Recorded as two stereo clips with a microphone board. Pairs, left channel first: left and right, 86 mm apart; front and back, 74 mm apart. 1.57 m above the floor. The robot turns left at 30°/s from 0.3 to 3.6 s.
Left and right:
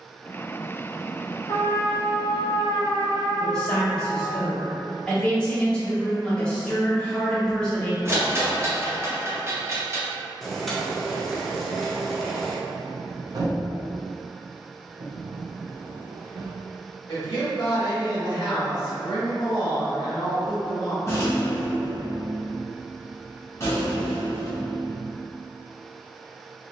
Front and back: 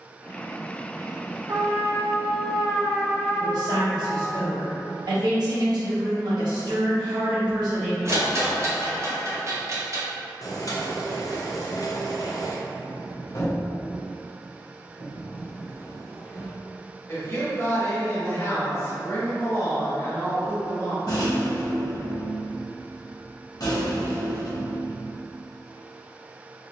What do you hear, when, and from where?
1.5 s a trumpet: 130° left, 0.5 m; by 4.3 s 65° left, 0.5 m
3.4 s a woman speaking: 175° left, 1.4 m; by 8.0 s 170° left, 1.4 m
8.1 s a rattle: 140° right, 0.7 m
10.4 s boiling: straight ahead, 0.6 m
12.7 s a sliding door: 45° right, 0.7 m
17.1 s a woman speaking: 60° left, 1.1 m
21.1 s a rattle: 35° left, 1.0 m